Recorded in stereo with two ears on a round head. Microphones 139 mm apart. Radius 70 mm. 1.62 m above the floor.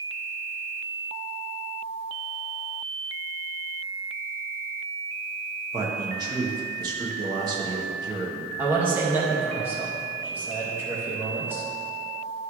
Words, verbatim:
But in truth, the scrupulosity of the Puritan. I want to say nothing for myself, she said after a few moments.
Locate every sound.
5.7 s a man speaking: 25° right (ahead or behind), 1.3 m
8.6 s a man speaking: 15° right (ahead or behind), 1.8 m